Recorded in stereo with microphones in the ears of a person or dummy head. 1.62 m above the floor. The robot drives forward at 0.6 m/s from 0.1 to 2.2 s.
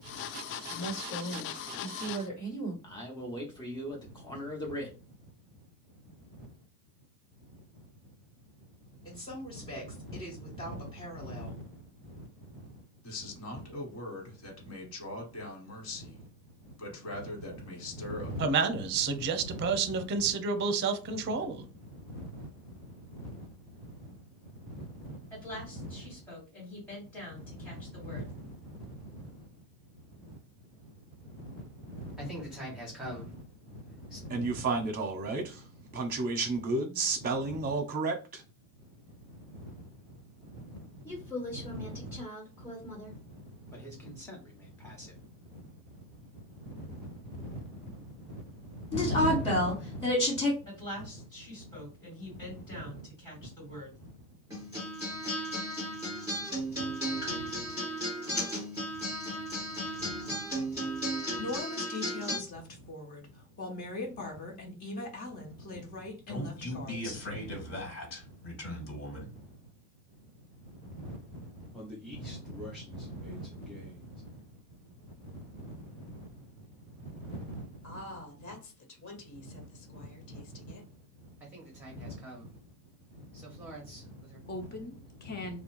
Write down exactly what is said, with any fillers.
I must go in and see whether anyone... I will wait for you at the corner of the bridge. In some respects, it is without a parallel. This is not a word that may draw down mercy, but rather that may stir up... Her manners suggest a person of considerable self-control. At last she spoke, and he bent down to catch the word. I think the time has come. And you find it all right? Punctuation good? Spelling all correct? You foolish romantic child, quoth mother. But his consent remained passive. It is odd, Belle, that it should take... At last she spoke, and he bent down to catch the word. Nora details left forward, while Marriott Barber and Eva Allen played right and left cards. Don't you be afraid of that, returned the woman. On the east, the Russians made some gains. Ah, that's the twenty, said the squire, tasting it. I think the time has come. So Florence, with her... Open can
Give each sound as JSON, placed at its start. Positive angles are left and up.
{"t": 0.7, "sound": "a woman speaking", "side_deg": 45, "distance_m": 1.1}
{"t": 2.8, "sound": "a man speaking", "side_deg": 20, "distance_m": 0.8}
{"t": 9.1, "sound": "a woman speaking", "side_deg": 20, "distance_m": 1.8}
{"t": 13.0, "sound": "a man speaking", "side_deg": 85, "distance_m": 1.0}
{"t": 18.4, "sound": "a man speaking", "side_deg": -55, "distance_m": 0.5}
{"t": 25.3, "sound": "a woman speaking", "side_deg": 5, "distance_m": 2.0}
{"t": 32.2, "sound": "a man speaking", "side_deg": -10, "distance_m": 1.3}
{"t": 34.3, "sound": "a man speaking", "side_deg": -55, "distance_m": 0.6}
{"t": 41.0, "sound": "a woman speaking", "side_deg": 10, "distance_m": 2.0}
{"t": 43.7, "sound": "a man speaking", "side_deg": 5, "distance_m": 0.9}
{"t": 48.9, "sound": "a woman speaking", "side_deg": 25, "distance_m": 2.0}
{"t": 50.6, "sound": "a woman speaking", "side_deg": 20, "distance_m": 2.5}
{"t": 54.5, "sound": "a guitar", "side_deg": -20, "distance_m": 1.9}
{"t": 61.4, "sound": "a woman speaking", "side_deg": 40, "distance_m": 0.8}
{"t": 66.3, "sound": "a man speaking", "side_deg": 65, "distance_m": 1.2}
{"t": 71.7, "sound": "a man speaking", "side_deg": 0, "distance_m": 0.7}
{"t": 77.8, "sound": "a woman speaking", "side_deg": 70, "distance_m": 1.0}
{"t": 81.4, "sound": "a man speaking", "side_deg": -15, "distance_m": 0.8}
{"t": 84.5, "sound": "a woman speaking", "side_deg": 45, "distance_m": 0.7}